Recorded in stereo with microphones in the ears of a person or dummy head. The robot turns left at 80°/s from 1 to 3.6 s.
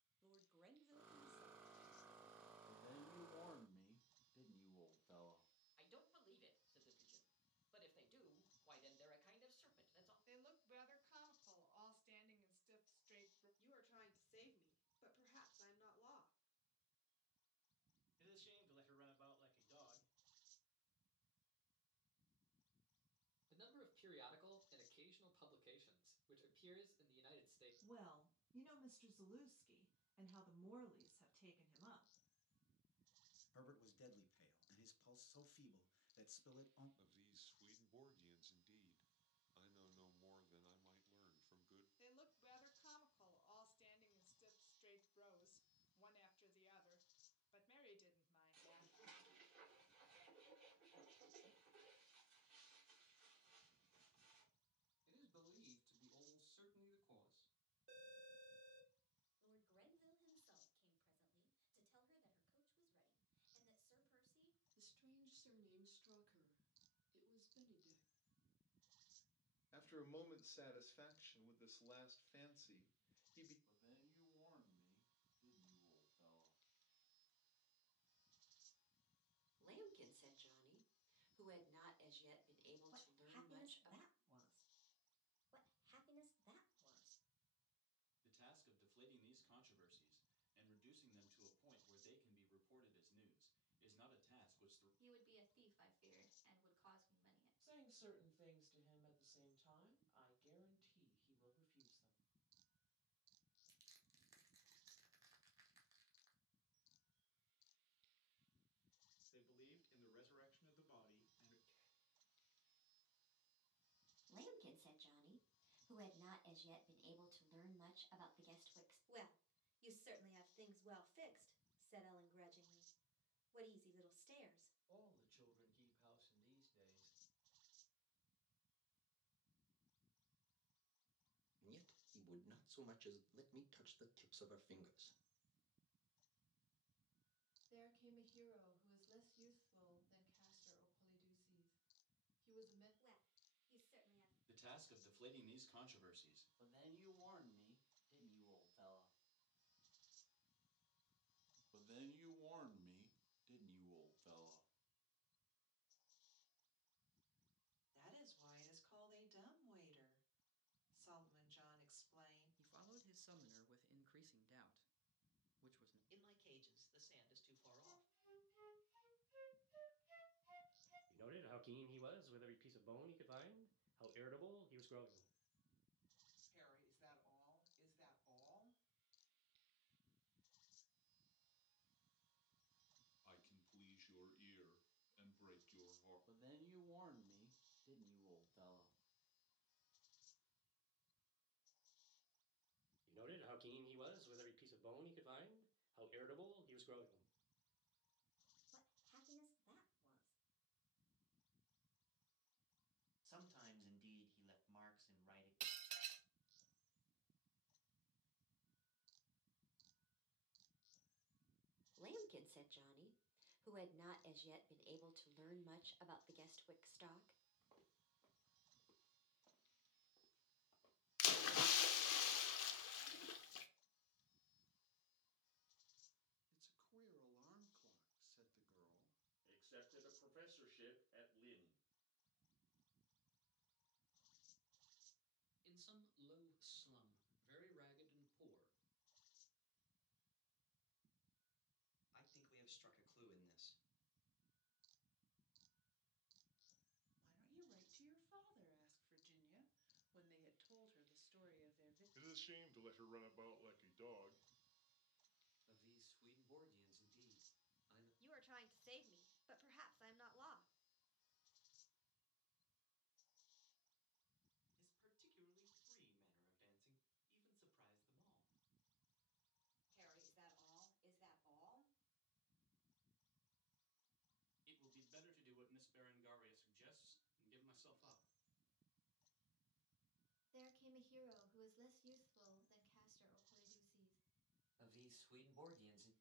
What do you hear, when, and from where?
0.2 s a woman speaking: 170° right, 0.5 m; by 2.6 s 65° left, 0.5 m
2.7 s a man speaking: 75° left, 0.6 m; by 5.5 s 5° left, 0.6 m
5.8 s a man speaking: 5° left (ahead or behind), 1.6 m
10.3 s a woman speaking: 45° right (ahead or behind), 1.3 m
13.6 s a woman speaking: 25° left (ahead or behind), 0.6 m
18.2 s a man speaking: 55° right (ahead or behind), 2.5 m
23.5 s a man speaking: 25° right (ahead or behind), 0.9 m
27.8 s a woman speaking: 10° right (ahead or behind), 1.2 m
33.5 s a man speaking: 60° left (ahead or behind), 0.7 m
37.0 s a man speaking: 30° right (ahead or behind), 0.6 m
42.0 s a woman speaking: 25° left (ahead or behind), 0.6 m
48.5 s dishes clattering: 50° right (ahead or behind), 2 m
55.1 s a man speaking: 75° right (ahead or behind), 2.5 m
57.9 s a phone ringing: 45° right (ahead or behind), 1.4 m
59.4 s a woman speaking: 75° right (ahead or behind), 3 m
64.8 s a woman speaking: 55° right (ahead or behind), 1.6 m
69.7 s a man speaking: 15° left (ahead or behind), 0.9 m
73.7 s a man speaking: 85° right, 1.6 m
79.6 s a woman speaking: 70° right (ahead or behind), 1.8 m
82.9 s a woman speaking: 30° right (ahead or behind), 2 m
85.5 s a woman speaking: 25° right (ahead or behind), 1.1 m
88.2 s a man speaking: 65° right (ahead or behind), 2 m
95.0 s a woman speaking: 80° right, 3 m
97.6 s a woman speaking: 30° right (ahead or behind), 1.6 m
103.7 s crushing: 20° right (ahead or behind), 0.8 m
109.3 s a man speaking: 60° left (ahead or behind), 1.4 m
111.7 s whispering: 30° right (ahead or behind), 3.5 m
114.3 s a woman speaking: 15° right (ahead or behind), 1.3 m
119.1 s a woman speaking: 40° right (ahead or behind), 1.2 m
124.9 s a man speaking: 50° right (ahead or behind), 3.5 m
131.6 s a man speaking: 65° right (ahead or behind), 1.4 m
137.7 s a woman speaking: 85° right, 2.5 m
143.0 s a woman speaking: 45° right (ahead or behind), 1.5 m
144.5 s a man speaking: 60° right (ahead or behind), 2 m
146.6 s a man speaking: 45° right (ahead or behind), 2.5 m
151.7 s a man speaking: 40° right (ahead or behind), 0.8 m
157.9 s a woman speaking: 65° right (ahead or behind), 3.5 m
162.6 s a man speaking: 65° right (ahead or behind), 0.6 m
166.1 s a man speaking: 45° right (ahead or behind), 1.7 m
167.8 s a flute: 10° right (ahead or behind), 2 m
171.1 s a man speaking: 70° right (ahead or behind), 0.6 m
176.5 s a woman speaking: 40° right (ahead or behind), 3 m
183.2 s a man speaking: 45° left (ahead or behind), 1.3 m
186.3 s a man speaking: 20° right (ahead or behind), 0.5 m
193.1 s a man speaking: 25° right (ahead or behind), 0.8 m
198.7 s a woman speaking: 75° right (ahead or behind), 2 m
203.2 s a man speaking: 25° right (ahead or behind), 1.6 m
205.6 s dishes clattering: 35° right (ahead or behind), 0.5 m
212.0 s a woman speaking: 15° right (ahead or behind), 0.8 m
217.6 s footsteps: 25° right (ahead or behind), 2.0 m; by 221.0 s 30° left (ahead or behind), 1.3 m
221.2 s a splash: 75° left (ahead or behind), 0.6 m
226.5 s a man speaking: 70° right (ahead or behind), 0.9 m
229.4 s a man speaking: 65° right (ahead or behind), 1.4 m
235.6 s a man speaking: 55° right (ahead or behind), 1.5 m
242.1 s a man speaking: 60° left (ahead or behind), 1.2 m
247.2 s a woman speaking: 50° right (ahead or behind), 1.1 m
252.2 s a man speaking: 20° right (ahead or behind), 0.8 m
255.7 s a man speaking: 65° right (ahead or behind), 1.5 m
258.2 s a woman speaking: 10° right (ahead or behind), 0.6 m
264.8 s a man speaking: 70° right (ahead or behind), 3 m
269.9 s a woman speaking: 45° right (ahead or behind), 3 m
274.7 s a man speaking: 55° right (ahead or behind), 2 m
280.5 s a woman speaking: 85° right, 1.4 m
284.8 s a man speaking: 45° right (ahead or behind), 3.5 m